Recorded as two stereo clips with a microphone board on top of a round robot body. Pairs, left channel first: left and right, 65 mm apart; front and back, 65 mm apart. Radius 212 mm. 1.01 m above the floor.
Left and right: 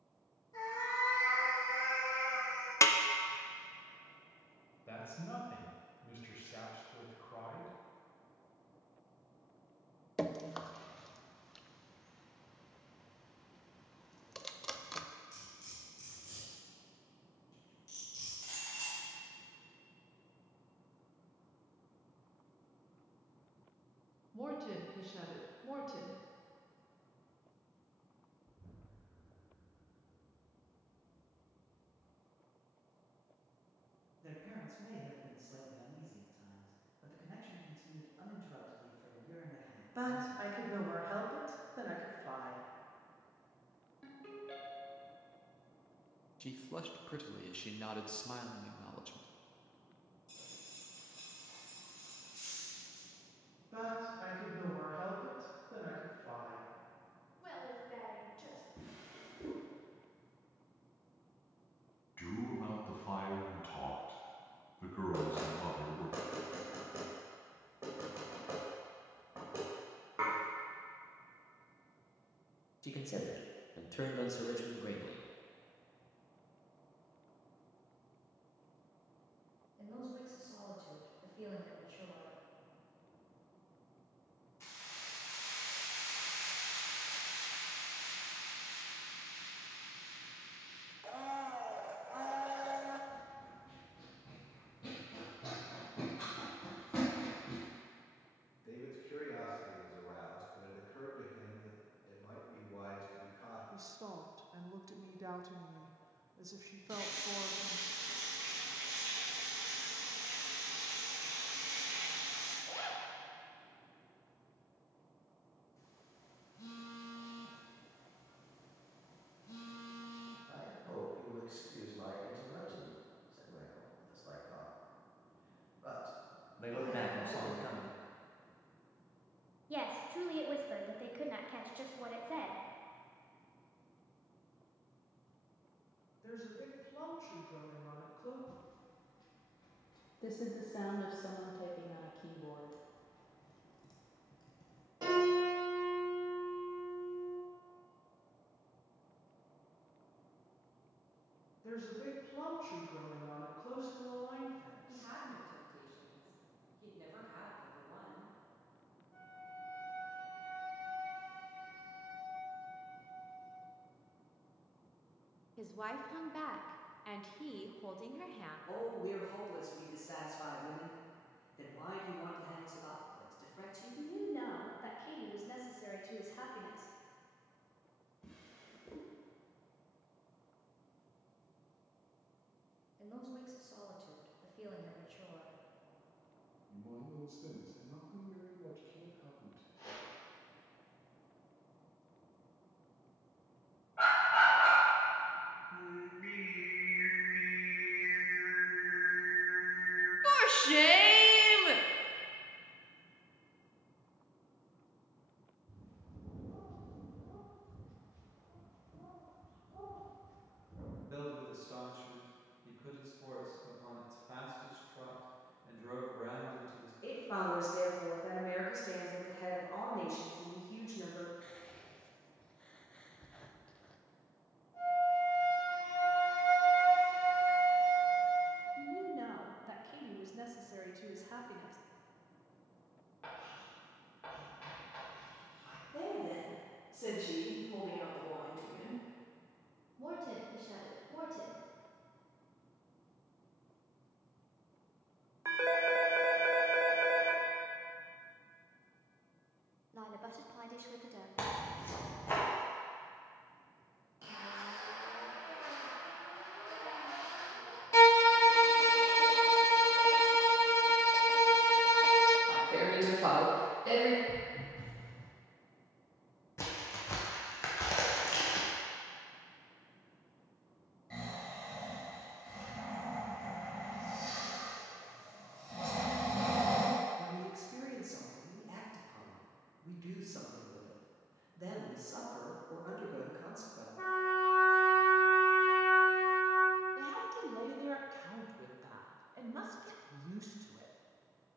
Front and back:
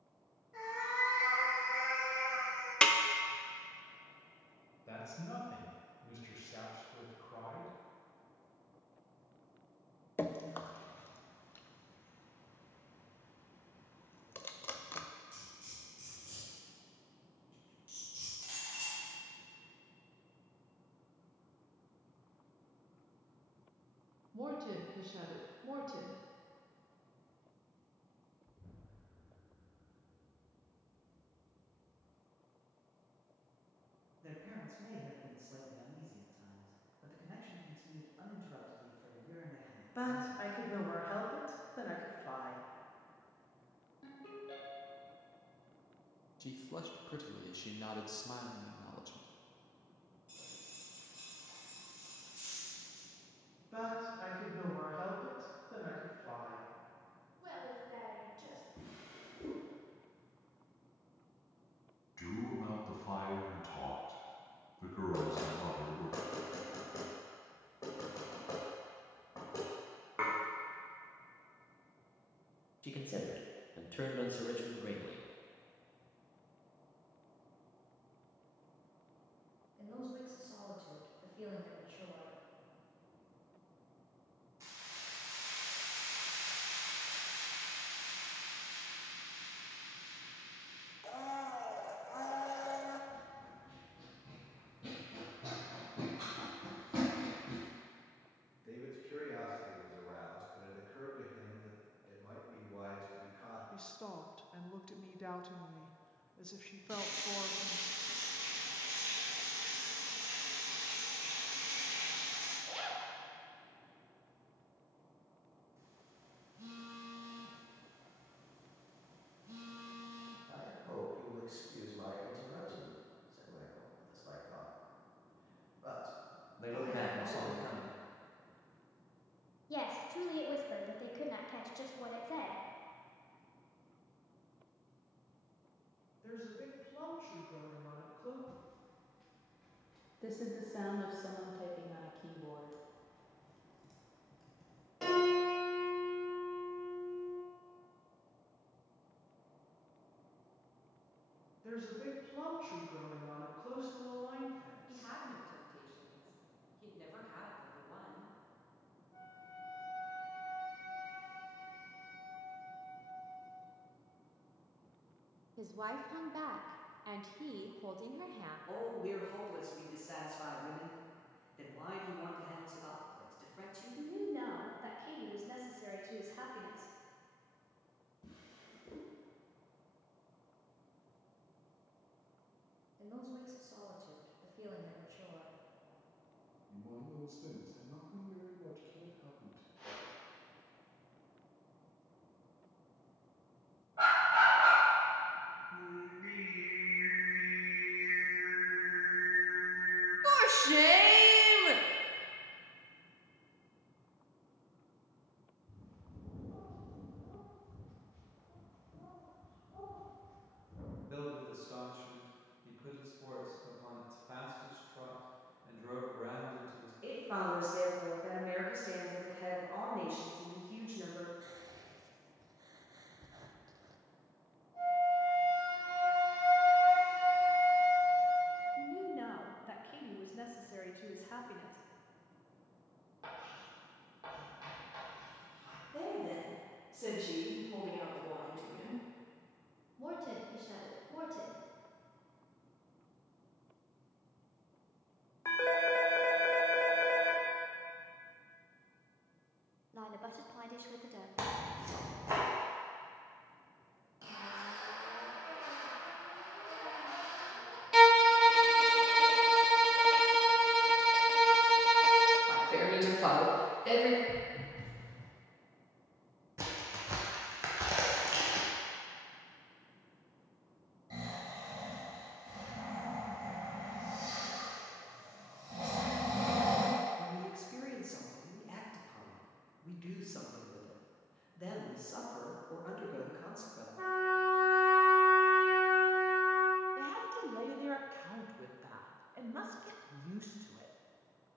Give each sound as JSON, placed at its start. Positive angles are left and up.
{"t": 0.5, "sound": "a cat meowing", "azimuth_deg": 100, "distance_m": 2.0}
{"t": 2.8, "sound": "a snare drum", "azimuth_deg": 75, "distance_m": 0.6}
{"t": 4.9, "sound": "a man speaking", "azimuth_deg": 40, "distance_m": 1.3}
{"t": 10.2, "sound": "dripping", "azimuth_deg": 10, "distance_m": 0.6}
{"t": 15.3, "sound": "cutlery clinking", "azimuth_deg": 115, "distance_m": 1.6}
{"t": 18.4, "sound": "a clink", "azimuth_deg": 120, "distance_m": 1.9}
{"t": 24.3, "sound": "a woman speaking", "azimuth_deg": -175, "distance_m": 0.6}
{"t": 28.5, "sound": "an explosion", "azimuth_deg": -50, "distance_m": 1.5}
{"t": 34.2, "sound": "a man speaking", "azimuth_deg": -130, "distance_m": 1.3}
{"t": 40.0, "sound": "a woman speaking", "azimuth_deg": -50, "distance_m": 1.3}
{"t": 44.0, "sound": "a ringtone", "azimuth_deg": 15, "distance_m": 0.8}
{"t": 46.4, "sound": "a man speaking", "azimuth_deg": 15, "distance_m": 0.7}
{"t": 50.3, "sound": "a dropped coin", "azimuth_deg": 110, "distance_m": 1.7}
{"t": 53.7, "sound": "a woman speaking", "azimuth_deg": -90, "distance_m": 2.0}
{"t": 57.4, "sound": "a woman speaking", "azimuth_deg": 170, "distance_m": 1.3}
{"t": 58.8, "sound": "a drawer", "azimuth_deg": -40, "distance_m": 0.9}
{"t": 62.2, "sound": "a man speaking", "azimuth_deg": 30, "distance_m": 1.3}
{"t": 65.1, "sound": "knocking", "azimuth_deg": -40, "distance_m": 1.4}
{"t": 70.2, "sound": "dishes clattering", "azimuth_deg": -120, "distance_m": 1.2}
{"t": 72.8, "sound": "a man speaking", "azimuth_deg": 60, "distance_m": 1.0}
{"t": 79.8, "sound": "a woman speaking", "azimuth_deg": -110, "distance_m": 2.0}
{"t": 84.6, "sound": "keys jangling", "azimuth_deg": 140, "distance_m": 1.0}
{"t": 91.0, "sound": "a blender", "azimuth_deg": -30, "distance_m": 0.7}
{"t": 93.1, "sound": "running footsteps", "azimuth_deg": 70, "distance_m": 1.8}
{"t": 98.6, "sound": "a man speaking", "azimuth_deg": 100, "distance_m": 1.7}
{"t": 103.7, "sound": "a woman speaking", "azimuth_deg": -75, "distance_m": 0.7}
{"t": 106.9, "sound": "a running tap", "azimuth_deg": -125, "distance_m": 1.7}
{"t": 112.7, "sound": "a zipper", "azimuth_deg": 110, "distance_m": 0.8}
{"t": 115.8, "sound": "a phone buzzing", "azimuth_deg": 135, "distance_m": 0.6}
{"t": 120.5, "sound": "a man speaking", "azimuth_deg": -150, "distance_m": 1.4}
{"t": 126.6, "sound": "a man speaking", "azimuth_deg": 35, "distance_m": 1.3}
{"t": 129.7, "sound": "a woman speaking", "azimuth_deg": -25, "distance_m": 0.8}
{"t": 136.2, "sound": "a woman speaking", "azimuth_deg": 55, "distance_m": 1.4}
{"t": 138.5, "sound": "typing on a keyboard", "azimuth_deg": 90, "distance_m": 0.5}
{"t": 145.0, "sound": "a piano", "azimuth_deg": -85, "distance_m": 2.0}
{"t": 151.6, "sound": "a woman speaking", "azimuth_deg": 110, "distance_m": 1.1}
{"t": 154.9, "sound": "a woman speaking", "azimuth_deg": -80, "distance_m": 2.0}
{"t": 159.1, "sound": "a flute", "azimuth_deg": 20, "distance_m": 1.1}
{"t": 165.6, "sound": "a woman speaking", "azimuth_deg": 175, "distance_m": 0.5}
{"t": 168.7, "sound": "a man speaking", "azimuth_deg": 80, "distance_m": 1.7}
{"t": 174.0, "sound": "a woman speaking", "azimuth_deg": 135, "distance_m": 0.9}
{"t": 178.2, "sound": "a drawer", "azimuth_deg": 10, "distance_m": 1.0}
{"t": 183.0, "sound": "a woman speaking", "azimuth_deg": -175, "distance_m": 0.9}
{"t": 186.7, "sound": "a man speaking", "azimuth_deg": -135, "distance_m": 1.6}
{"t": 189.8, "sound": "a whoosh", "azimuth_deg": 80, "distance_m": 2.0}
{"t": 194.0, "sound": "a dog barking", "azimuth_deg": 160, "distance_m": 1.8}
{"t": 195.7, "sound": "singing", "azimuth_deg": 15, "distance_m": 1.2}
{"t": 200.2, "sound": "a shout", "azimuth_deg": 165, "distance_m": 0.6}
{"t": 205.7, "sound": "a bird", "azimuth_deg": -55, "distance_m": 1.6}
{"t": 211.1, "sound": "a man speaking", "azimuth_deg": -130, "distance_m": 1.9}
{"t": 217.0, "sound": "a woman speaking", "azimuth_deg": 125, "distance_m": 1.7}
{"t": 221.4, "sound": "whispering", "azimuth_deg": 165, "distance_m": 0.5}
{"t": 224.7, "sound": "a flute", "azimuth_deg": 50, "distance_m": 1.6}
{"t": 228.8, "sound": "a woman speaking", "azimuth_deg": -60, "distance_m": 0.8}
{"t": 233.2, "sound": "writing", "azimuth_deg": 160, "distance_m": 1.7}
{"t": 235.9, "sound": "a woman speaking", "azimuth_deg": 95, "distance_m": 2.0}
{"t": 240.0, "sound": "a woman speaking", "azimuth_deg": -95, "distance_m": 1.3}
{"t": 245.4, "sound": "a phone ringing", "azimuth_deg": -45, "distance_m": 0.6}
{"t": 249.9, "sound": "a woman speaking", "azimuth_deg": -130, "distance_m": 0.8}
{"t": 251.4, "sound": "tearing paper", "azimuth_deg": 140, "distance_m": 1.3}
{"t": 254.2, "sound": "a zipper", "azimuth_deg": -135, "distance_m": 1.5}
{"t": 257.9, "sound": "a violin", "azimuth_deg": 100, "distance_m": 0.7}
{"t": 262.5, "sound": "a man speaking", "azimuth_deg": -90, "distance_m": 2.0}
{"t": 264.3, "sound": "footsteps", "azimuth_deg": 110, "distance_m": 2.5}
{"t": 266.6, "sound": "a crack", "azimuth_deg": 135, "distance_m": 0.8}
{"t": 271.1, "sound": "snoring", "azimuth_deg": 165, "distance_m": 2.0}
{"t": 277.2, "sound": "a man speaking", "azimuth_deg": -75, "distance_m": 1.6}
{"t": 284.0, "sound": "a trumpet", "azimuth_deg": 135, "distance_m": 1.3}
{"t": 287.0, "sound": "a woman speaking", "azimuth_deg": -125, "distance_m": 0.7}